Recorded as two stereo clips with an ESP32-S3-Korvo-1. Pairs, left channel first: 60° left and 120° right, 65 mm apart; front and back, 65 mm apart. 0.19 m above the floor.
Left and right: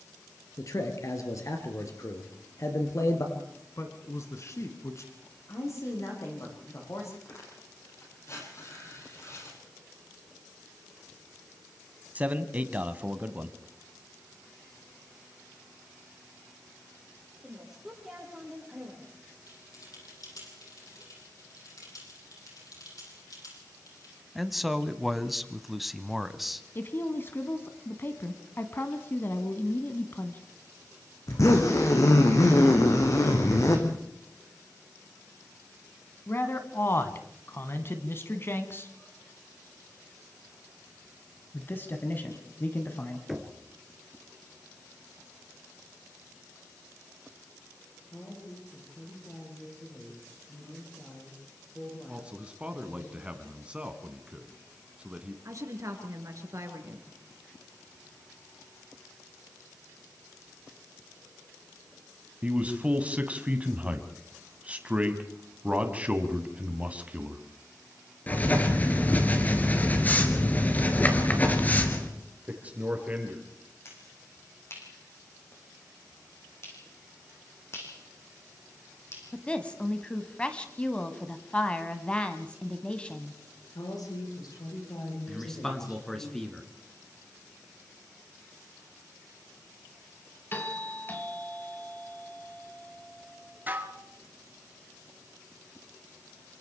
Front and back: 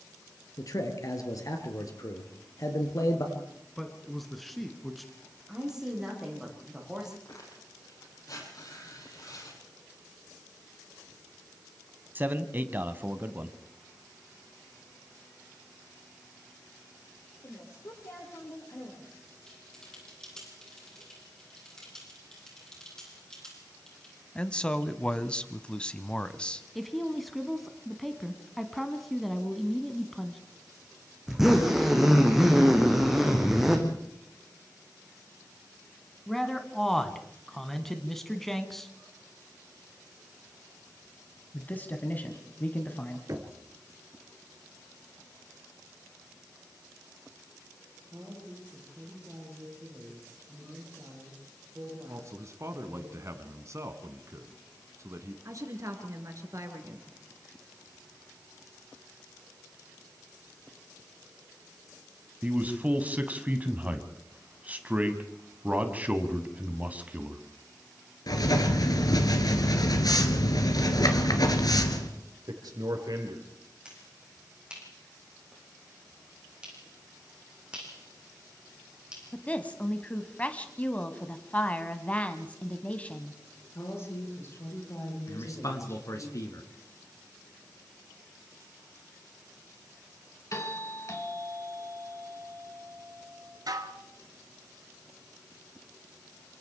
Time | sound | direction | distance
0.6 | a man speaking | 25° left | 3.5 m
3.4 | a man speaking | 90° left | 2.5 m
5.5 | a man speaking | 100° left | 9.5 m
7.2 | tearing paper | 20° left | 7.5 m
12.2 | a man speaking | 160° right | 1.3 m
17.4 | a woman speaking | 40° right | 7.5 m
19.5 | typing on a keyboard | 80° left | 8 m
24.4 | a man speaking | 40° right | 1.1 m
26.8 | a woman speaking | 85° left | 1.4 m
31.3 | a zipper | 95° left | 3.5 m
36.3 | a man speaking | 80° left | 1.9 m
41.5 | a man speaking | 35° left | 1.9 m
43.3 | knocking | 150° left | 2.5 m
48.1 | a woman speaking | 115° left | 9.5 m
52.1 | a man speaking | 175° left | 1.5 m
55.5 | a woman speaking | 150° right | 3.5 m
62.4 | a man speaking | 155° right | 1.8 m
68.3 | writing | 5° right | 2 m
72.5 | a man speaking | 170° left | 4 m
73.8 | a finger snap | 105° left | 7 m
79.3 | a woman speaking | 20° left | 1.3 m
83.8 | a woman speaking | 50° left | 9.5 m
85.3 | a man speaking | 25° right | 2.5 m
90.5 | a doorbell | 15° left | 3 m
93.7 | dishes clattering | straight behind | 1.9 m